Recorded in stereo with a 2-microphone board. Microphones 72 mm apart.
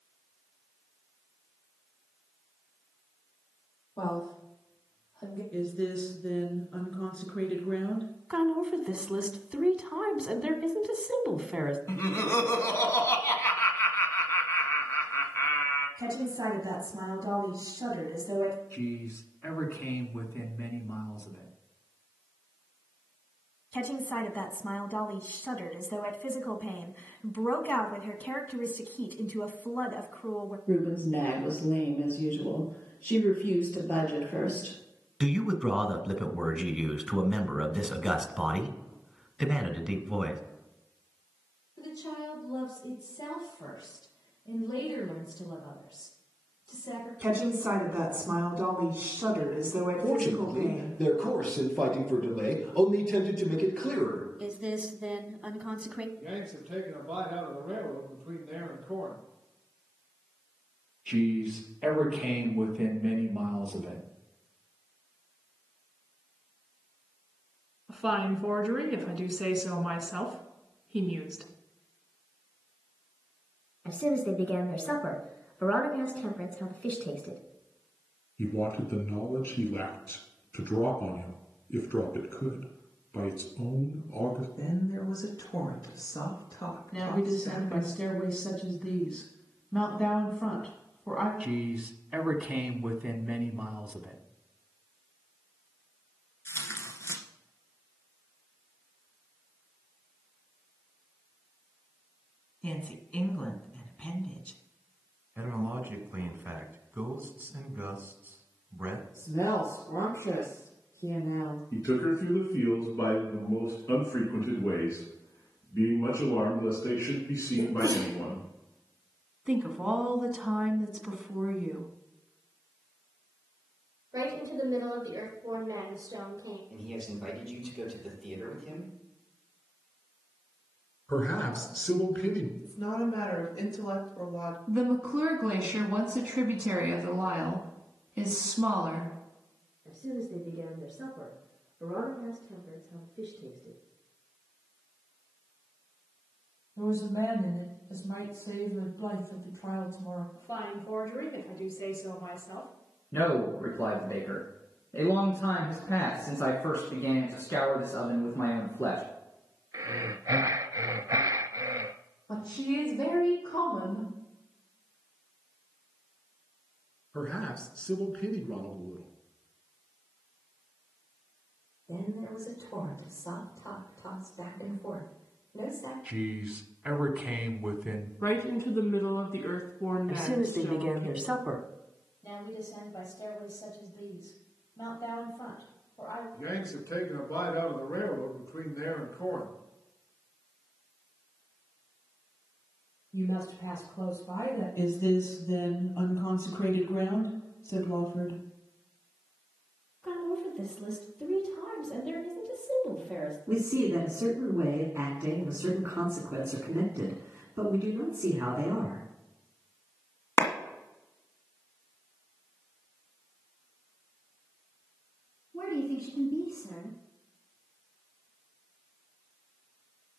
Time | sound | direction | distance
4.0 | a woman speaking | 75° left (ahead or behind) | 5.5 m
5.5 | a woman speaking | 15° left (ahead or behind) | 2.5 m
8.3 | a woman speaking | 15° right (ahead or behind) | 1.1 m
11.9 | laughter | 40° left (ahead or behind) | 1.4 m
16.0 | a woman speaking | 55° right (ahead or behind) | 3 m
18.7 | a man speaking | 40° left (ahead or behind) | 1.8 m
23.7 | a woman speaking | 25° left (ahead or behind) | 1.2 m
30.7 | a woman speaking | 20° left (ahead or behind) | 4 m
35.2 | a man speaking | 5° right (ahead or behind) | 1.2 m
41.8 | a woman speaking | 65° left (ahead or behind) | 4.5 m
47.2 | a woman speaking | 30° right (ahead or behind) | 1.9 m
50.0 | a man speaking | 10° left (ahead or behind) | 3.5 m
54.4 | a woman speaking | 15° right (ahead or behind) | 1.0 m
56.2 | a man speaking | 10° right (ahead or behind) | 5 m
61.1 | a man speaking | 10° right (ahead or behind) | 3.5 m
67.9 | a woman speaking | 5° right (ahead or behind) | 2 m
73.8 | a woman speaking | 20° left (ahead or behind) | 1.9 m
78.4 | a man speaking | 35° left (ahead or behind) | 3 m
84.6 | a woman speaking | 60° left (ahead or behind) | 2.5 m
86.9 | a woman speaking | 10° left (ahead or behind) | 1.8 m
91.4 | a man speaking | 10° right (ahead or behind) | 1.0 m
96.5 | tearing paper | 40° left (ahead or behind) | 1.5 m
102.6 | a woman speaking | 20° left (ahead or behind) | 2 m
105.4 | a man speaking | 25° right (ahead or behind) | 1.5 m
109.2 | a woman speaking | 45° left (ahead or behind) | 4 m
111.7 | a man speaking | 45° left (ahead or behind) | 2.5 m
117.6 | a sneeze | 55° right (ahead or behind) | 5 m
119.5 | a woman speaking | 10° right (ahead or behind) | 1.8 m
124.1 | a woman speaking | 50° right (ahead or behind) | 3.5 m
126.7 | a man speaking | centre (ahead or behind) | 5 m
131.1 | a man speaking | 35° left (ahead or behind) | 2.5 m
132.6 | a woman speaking | 65° left (ahead or behind) | 3 m
134.7 | a woman speaking | 20° right (ahead or behind) | 1.6 m
139.8 | a woman speaking | 10° right (ahead or behind) | 3 m
146.8 | a woman speaking | 45° left (ahead or behind) | 4.5 m
150.3 | a woman speaking | 45° left (ahead or behind) | 3.5 m
153.1 | a man speaking | 35° left (ahead or behind) | 2.0 m
159.7 | breathing | 60° right (ahead or behind) | 0.7 m
162.3 | a woman speaking | 75° left (ahead or behind) | 6 m
167.1 | a man speaking | 15° left (ahead or behind) | 1.9 m
171.9 | a woman speaking | 50° left (ahead or behind) | 4.5 m
176.1 | a man speaking | 10° right (ahead or behind) | 1.1 m
178.2 | a woman speaking | 40° left (ahead or behind) | 1.4 m
180.1 | a woman speaking | 15° right (ahead or behind) | 1.1 m
182.2 | a woman speaking | 55° left (ahead or behind) | 5 m
186.3 | a man speaking | 55° left (ahead or behind) | 2.5 m
193.1 | a woman speaking | 45° left (ahead or behind) | 4 m
194.8 | a woman speaking | 45° left (ahead or behind) | 3.5 m
200.0 | a woman speaking | 10° left (ahead or behind) | 4.5 m
203.5 | a man speaking | 30° right (ahead or behind) | 1.9 m
210.4 | a clap | 40° left (ahead or behind) | 1.7 m
215.5 | a woman speaking | 55° left (ahead or behind) | 2.5 m